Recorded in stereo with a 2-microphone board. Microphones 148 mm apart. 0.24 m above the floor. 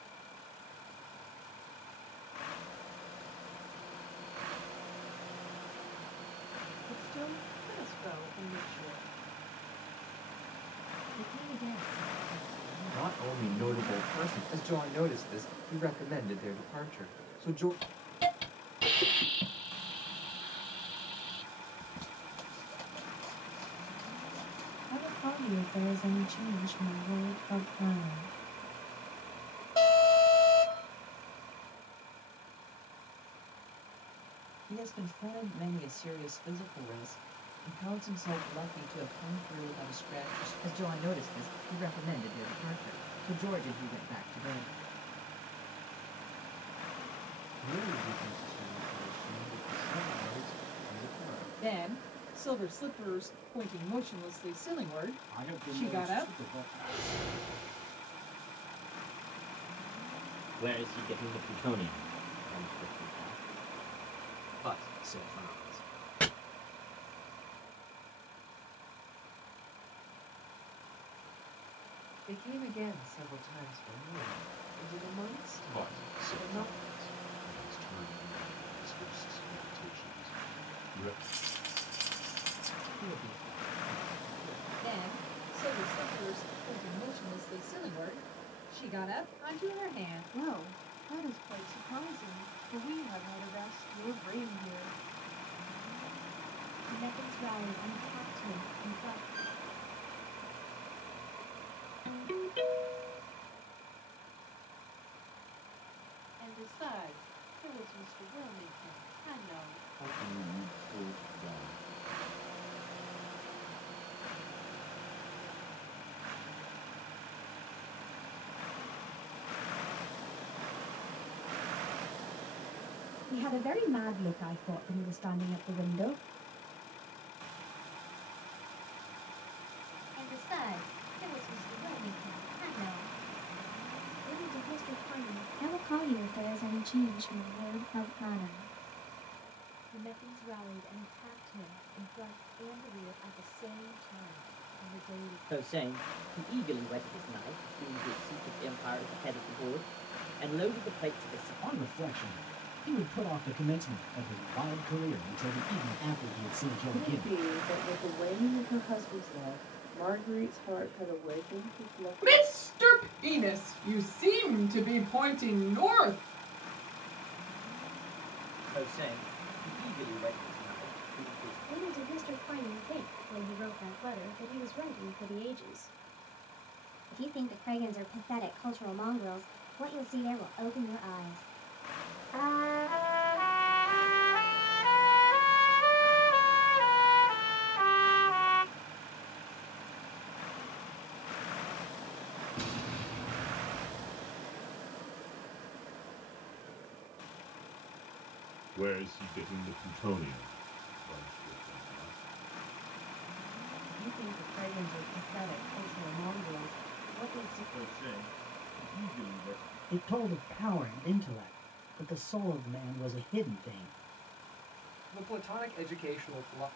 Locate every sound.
6.9 s a woman speaking: 30° right (ahead or behind), 1.9 m; by 9.1 s 5° left (ahead or behind), 1.7 m
11.2 s a woman speaking: 30° left (ahead or behind), 1.8 m
12.9 s a man speaking: 5° left (ahead or behind), 1.1 m
14.5 s a woman speaking: 10° left (ahead or behind), 1.0 m
17.8 s a hiss: 35° right (ahead or behind), 1.3 m
21.8 s a zipper: 15° left (ahead or behind), 1.5 m
24.9 s a woman speaking: 25° left (ahead or behind), 1.1 m
29.8 s an alarm: 25° left (ahead or behind), 1.5 m
34.7 s a woman speaking: 10° left (ahead or behind), 1.2 m
40.6 s a woman speaking: 30° right (ahead or behind), 1.8 m
47.6 s a man speaking: 25° left (ahead or behind), 1.1 m
51.6 s a woman speaking: 10° left (ahead or behind), 1.6 m
55.3 s a man speaking: 40° right (ahead or behind), 1.3 m
56.7 s a whoosh: 10° right (ahead or behind), 1.4 m
60.6 s a man speaking: 10° right (ahead or behind), 1.1 m
64.6 s a man speaking: 25° right (ahead or behind), 1.8 m
66.2 s chopping: 10° left (ahead or behind), 0.5 m
72.3 s a woman speaking: 5° left (ahead or behind), 1.5 m
75.7 s a man speaking: 30° left (ahead or behind), 1.7 m
81.2 s keys jangling: 15° right (ahead or behind), 0.8 m
83.0 s a man speaking: 25° right (ahead or behind), 1.9 m
84.8 s a woman speaking: 25° right (ahead or behind), 1.0 m
90.3 s a woman speaking: 25° left (ahead or behind), 1.4 m
96.9 s a woman speaking: 25° right (ahead or behind), 1.2 m
99.3 s a squeak: 40° left (ahead or behind), 0.8 m
102.0 s a ringtone: 50° right (ahead or behind), 1.2 m
106.4 s a woman speaking: 25° right (ahead or behind), 1.4 m
110.0 s a man speaking: 15° right (ahead or behind), 1.0 m
123.3 s a woman speaking: 10° right (ahead or behind), 1.1 m
130.2 s a woman speaking: 15° right (ahead or behind), 1.3 m
134.2 s a woman speaking: 20° left (ahead or behind), 1.0 m
135.6 s a woman speaking: 30° left (ahead or behind), 1.4 m
139.9 s a woman speaking: 10° right (ahead or behind), 1.5 m
145.5 s a man speaking: 5° left (ahead or behind), 1.0 m
151.6 s a man speaking: 10° left (ahead or behind), 1.3 m
156.9 s a woman speaking: 30° right (ahead or behind), 1.5 m
162.2 s a shout: 20° right (ahead or behind), 1.3 m
168.7 s a man speaking: 20° right (ahead or behind), 1.0 m
171.7 s a woman speaking: 20° right (ahead or behind), 1.3 m
177.1 s a woman speaking: 35° left (ahead or behind), 1.3 m
182.3 s a trumpet: 20° left (ahead or behind), 1.4 m
192.6 s an explosion: 5° left (ahead or behind), 1.4 m
198.8 s a man speaking: 20° left (ahead or behind), 1.4 m
203.9 s a woman speaking: 15° left (ahead or behind), 1.1 m
207.7 s a man speaking: 15° right (ahead or behind), 1.8 m
209.9 s a man speaking: 10° left (ahead or behind), 1.1 m
215.1 s a man speaking: 5° left (ahead or behind), 1.8 m